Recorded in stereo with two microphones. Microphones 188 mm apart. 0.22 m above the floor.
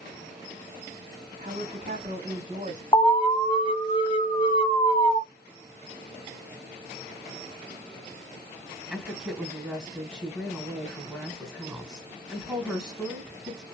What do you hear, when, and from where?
1.4 s a woman speaking: 40° right (ahead or behind), 1.3 m
2.9 s an alarm: 25° left (ahead or behind), 0.8 m
8.9 s a woman speaking: 5° right (ahead or behind), 1.5 m